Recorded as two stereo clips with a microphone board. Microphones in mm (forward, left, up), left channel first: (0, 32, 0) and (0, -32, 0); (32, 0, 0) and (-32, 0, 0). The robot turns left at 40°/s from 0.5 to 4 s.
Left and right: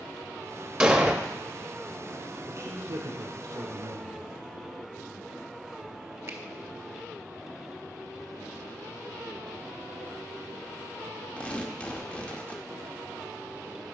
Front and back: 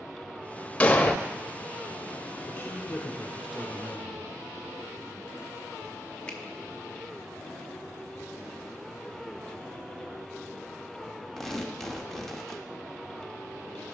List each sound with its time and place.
0.8 s an explosion: 25° right, 0.8 m; by 1.2 s 40° right, 0.8 m
2.5 s a man speaking: 40° right, 2.5 m; by 4.3 s 105° right, 2.5 m
6.3 s a finger snap: 65° right, 0.9 m
11.4 s tearing paper: 70° left, 0.9 m